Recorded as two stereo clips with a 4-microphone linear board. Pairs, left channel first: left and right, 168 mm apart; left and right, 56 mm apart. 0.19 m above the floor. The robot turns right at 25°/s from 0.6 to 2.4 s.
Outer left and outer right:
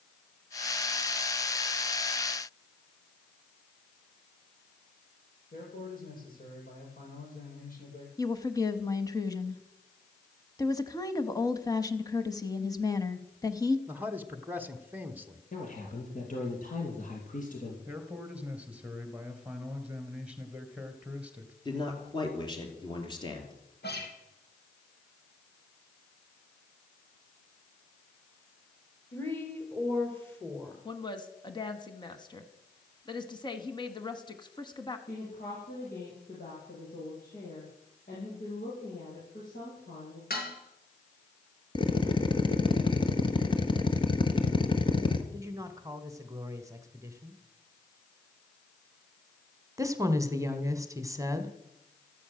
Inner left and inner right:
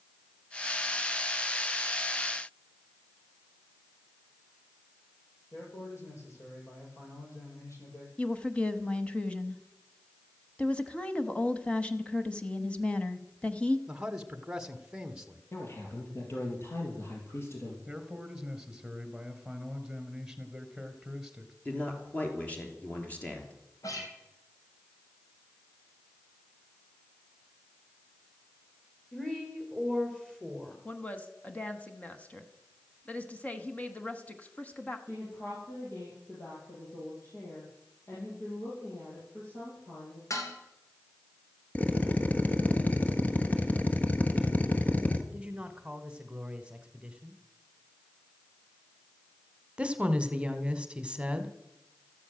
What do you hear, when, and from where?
5.5 s a man speaking: 60° left (ahead or behind), 8 m
8.2 s a woman speaking: 20° left (ahead or behind), 1.0 m
13.9 s a man speaking: 10° right (ahead or behind), 1.2 m
15.5 s a man speaking: 50° left (ahead or behind), 4 m
17.9 s a man speaking: 5° right (ahead or behind), 2.5 m
21.6 s a man speaking: 25° left (ahead or behind), 3 m
23.8 s a guitar: 80° left, 3.5 m
29.1 s a woman speaking: 15° left (ahead or behind), 3.5 m
30.9 s a woman speaking: 25° left (ahead or behind), 1.3 m
35.1 s a woman speaking: 65° left (ahead or behind), 6 m
40.3 s dishes clattering: 65° left (ahead or behind), 3 m
41.8 s a drill: 30° left (ahead or behind), 1.3 m
45.3 s a man speaking: 20° right (ahead or behind), 1.1 m
49.8 s a woman speaking: 20° right (ahead or behind), 1.0 m